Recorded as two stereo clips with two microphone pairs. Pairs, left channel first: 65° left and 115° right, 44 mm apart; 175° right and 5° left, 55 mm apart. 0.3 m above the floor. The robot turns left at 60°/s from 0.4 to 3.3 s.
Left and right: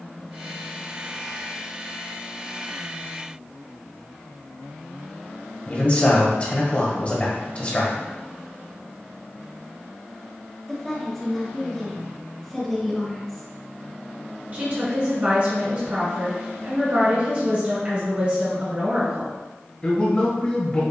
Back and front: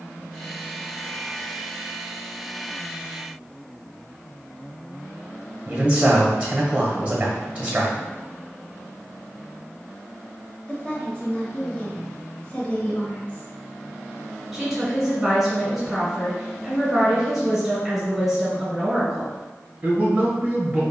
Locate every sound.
5.7 s a man speaking: 50° left, 1.3 m
10.7 s a woman speaking: 140° left, 0.9 m
14.5 s a woman speaking: 75° right, 1.2 m
19.8 s a man speaking: 35° left, 1.5 m